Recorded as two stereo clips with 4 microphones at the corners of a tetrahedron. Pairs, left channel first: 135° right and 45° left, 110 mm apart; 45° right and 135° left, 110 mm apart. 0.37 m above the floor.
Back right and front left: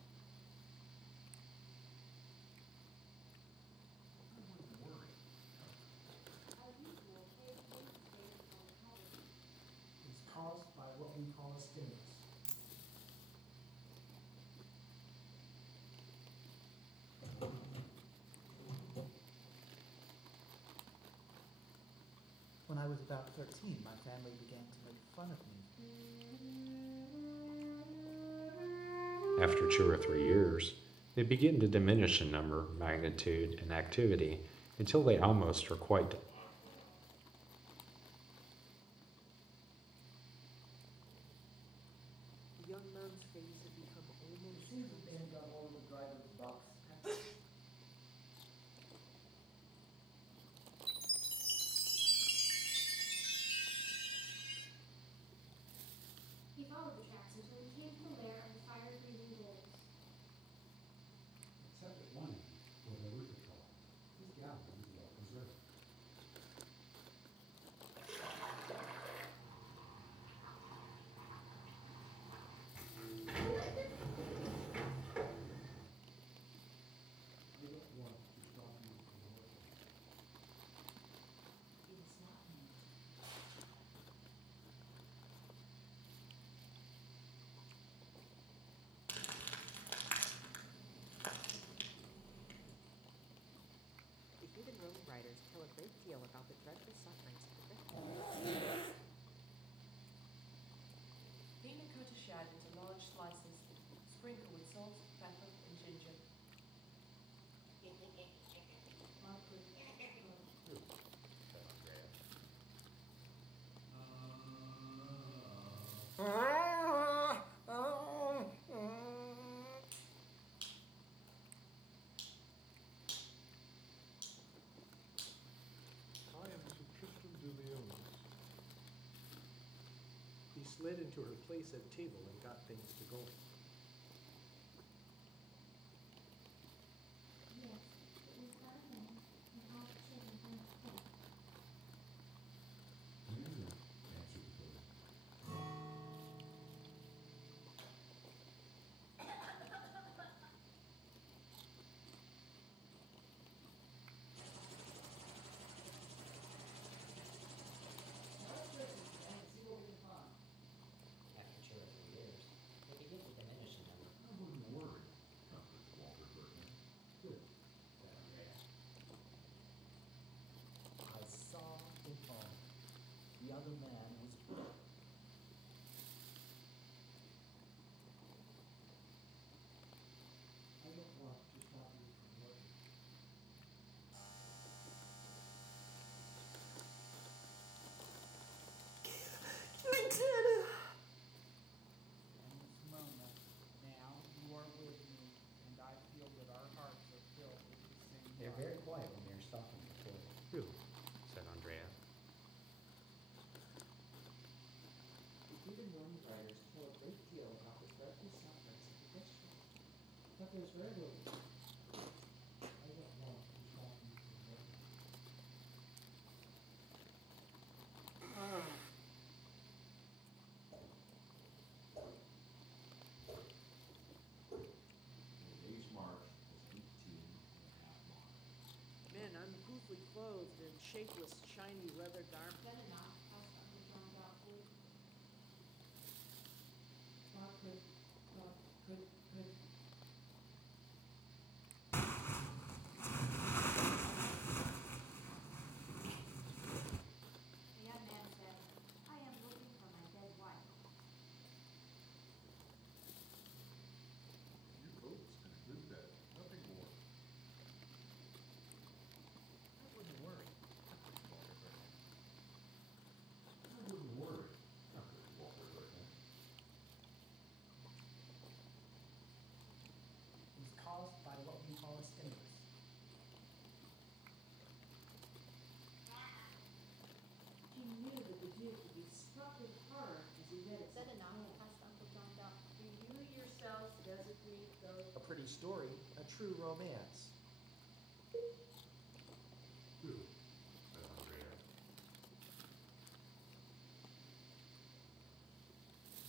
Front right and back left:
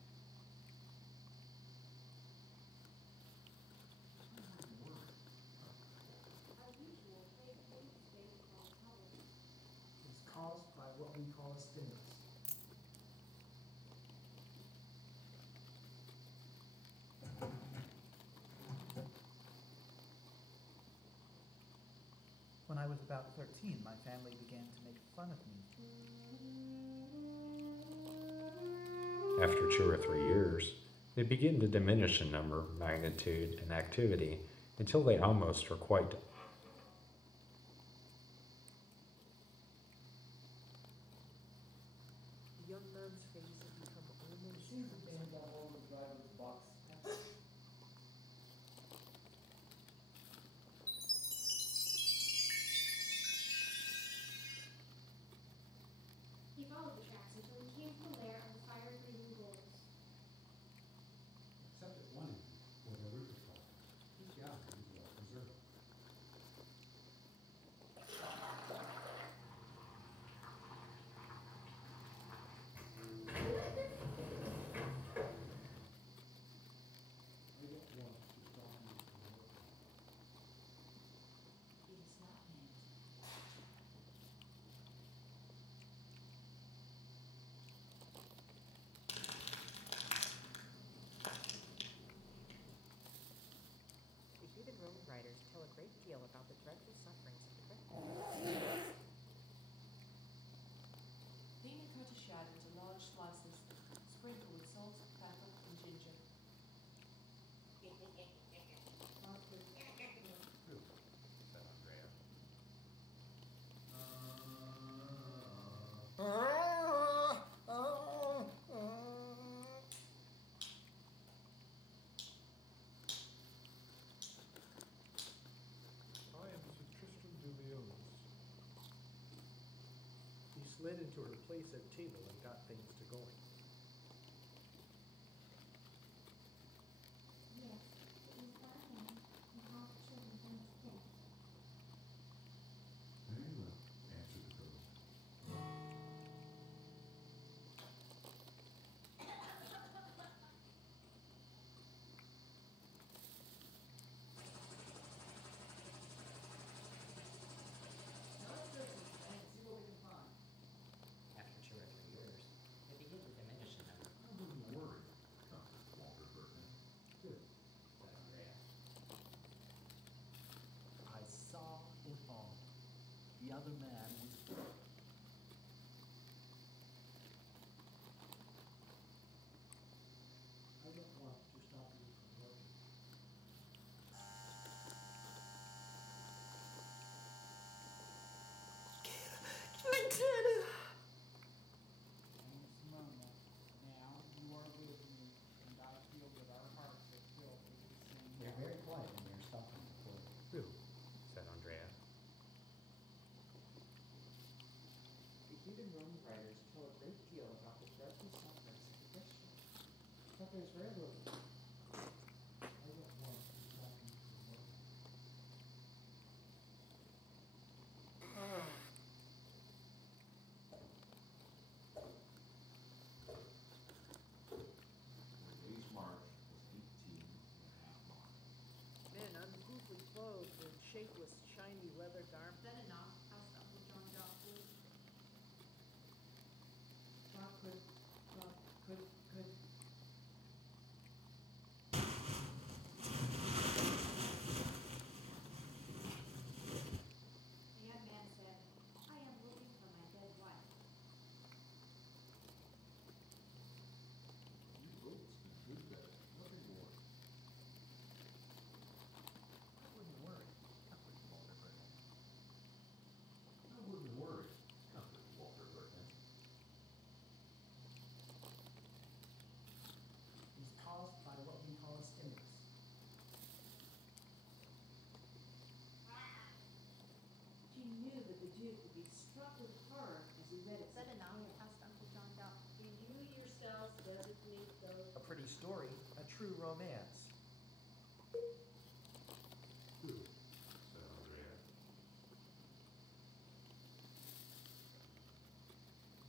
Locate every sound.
4.3 s a man speaking: 160° left, 3 m; by 6.5 s 100° left, 4 m
6.6 s a woman speaking: 80° left, 4.5 m
10.0 s a man speaking: 10° left, 3.5 m
12.4 s a dropped coin: 145° left, 0.7 m
17.2 s a drawer: 110° right, 0.7 m
22.7 s a man speaking: 160° right, 1.3 m
25.8 s a flute: 145° left, 3.5 m
29.4 s a man speaking: 20° right, 0.9 m
36.3 s a squeak: 135° right, 1.7 m
42.6 s a woman speaking: 175° left, 1.2 m
44.5 s a man speaking: 150° left, 4 m
47.0 s a sneeze: 50° right, 1.1 m
50.9 s a chime: 170° right, 1.7 m
56.6 s a woman speaking: 90° left, 5 m
61.6 s a man speaking: 55° left, 5.5 m
68.0 s a splash: 125° left, 2.0 m
69.4 s boiling: 45° left, 6 m
72.8 s a sliding door: 110° left, 1.4 m
77.5 s a man speaking: straight ahead, 4 m
81.9 s a woman speaking: 85° left, 6.5 m
83.2 s a gunshot: straight ahead, 2.5 m
89.1 s crumpling: 60° right, 1.6 m
94.4 s a man speaking: 95° right, 0.9 m
97.9 s a zipper: 175° right, 1.2 m
101.6 s a woman speaking: 65° right, 2.5 m
107.8 s laughter: 45° left, 7 m
109.2 s a woman speaking: 95° left, 5.5 m
110.7 s a man speaking: straight ahead, 1.5 m
113.9 s singing: 60° left, 1.2 m
116.2 s crying: 65° right, 0.6 m
119.9 s a finger snap: 90° left, 3.5 m
126.3 s a man speaking: 110° left, 1.3 m
130.6 s a man speaking: 160° left, 0.9 m
137.5 s a woman speaking: 90° left, 6 m
143.3 s a man speaking: 50° left, 5.5 m
145.4 s a guitar: 105° left, 5 m
147.8 s a pop: 20° left, 3.5 m
149.2 s a cough: 120° left, 2 m
154.3 s typing on a keyboard: 30° left, 6 m
158.4 s a man speaking: 30° left, 4.5 m
161.3 s a man speaking: 50° left, 2.5 m
164.2 s a man speaking: 55° left, 4.5 m
167.2 s a man speaking: 85° left, 5 m
171.1 s a man speaking: 145° right, 1.5 m
174.5 s a thud: 70° left, 3 m
180.8 s a man speaking: 70° left, 4.5 m
184.1 s a buzzer: 175° right, 1.6 m
189.0 s a sneeze: 40° left, 0.8 m
192.4 s a woman speaking: 25° right, 1.7 m
198.4 s a man speaking: 125° left, 1.8 m
200.5 s a man speaking: 45° right, 0.8 m
205.5 s a man speaking: 40° left, 6.5 m
211.3 s footsteps: 95° left, 0.6 m; by 212.7 s 60° left, 1.3 m
212.8 s a man speaking: 15° left, 2.5 m
218.2 s a cough: straight ahead, 1.0 m
220.7 s a whoosh: 30° left, 7.5 m
225.4 s a man speaking: 80° left, 7.5 m
229.1 s a woman speaking: 50° right, 0.8 m
232.6 s a woman speaking: 50° left, 4.5 m
237.3 s a woman speaking: 55° left, 5 m
241.9 s tearing paper: 155° left, 0.9 m
246.0 s writing: 70° left, 5.5 m
247.8 s a woman speaking: 160° left, 3.5 m
254.6 s a man speaking: 40° right, 3 m
259.8 s a man speaking: 160° left, 1.7 m
263.7 s a man speaking: 70° left, 6 m
270.6 s a man speaking: 120° left, 3 m
276.1 s a cat meowing: 35° left, 6.5 m
277.7 s a woman speaking: 90° left, 6 m
280.9 s a woman speaking: 80° left, 2 m
282.8 s a woman speaking: 30° right, 3.5 m
285.1 s a man speaking: 15° left, 1.2 m
288.3 s a cowbell: 30° left, 3.5 m
290.0 s a man speaking: 25° right, 3.5 m